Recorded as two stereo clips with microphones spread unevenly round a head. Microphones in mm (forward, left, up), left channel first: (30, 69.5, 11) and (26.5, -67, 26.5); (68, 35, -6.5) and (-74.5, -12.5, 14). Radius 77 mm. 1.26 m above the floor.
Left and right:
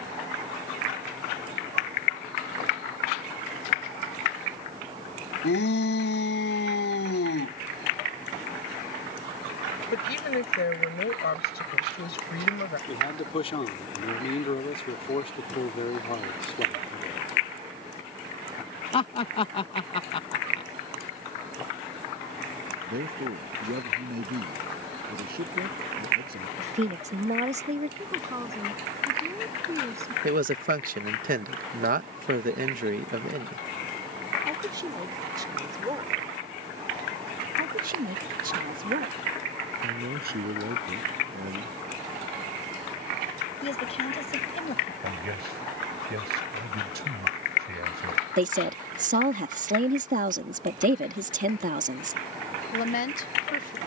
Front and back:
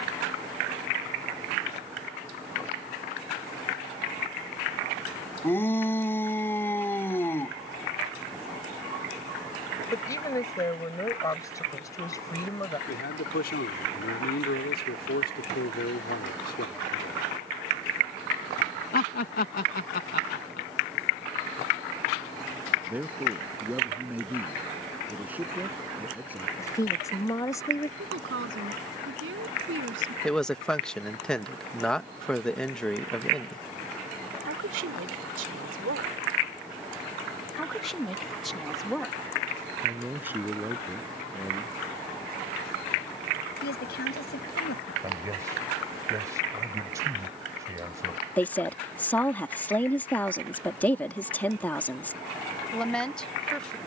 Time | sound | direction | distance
5.4 | a shout | 95° left | ?
9.9 | a woman speaking | 90° left | ?
12.9 | a man speaking | 40° left | ?
18.9 | laughter | 40° left | ?
22.9 | a man speaking | 80° right | ?
26.6 | a woman speaking | 55° right | ?
28.0 | a woman speaking | 165° right | ?
30.2 | a man speaking | 65° right | ?
34.5 | a woman speaking | 160° right | ?
37.6 | a woman speaking | 70° right | ?
39.8 | a man speaking | 85° right | ?
43.6 | a woman speaking | 45° left | ?
45.0 | a man speaking | 90° right | ?
48.4 | a woman speaking | 65° right | ?
52.7 | a woman speaking | 100° left | ?